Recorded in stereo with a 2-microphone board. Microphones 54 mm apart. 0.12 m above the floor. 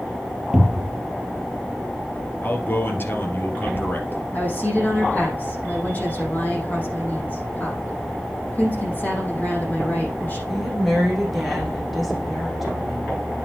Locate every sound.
0.5 s a cupboard door: 15° right (ahead or behind), 1.0 m
2.4 s a man speaking: 45° left (ahead or behind), 2.5 m
4.3 s a woman speaking: 35° left (ahead or behind), 5.5 m
10.5 s a woman speaking: centre (ahead or behind), 5 m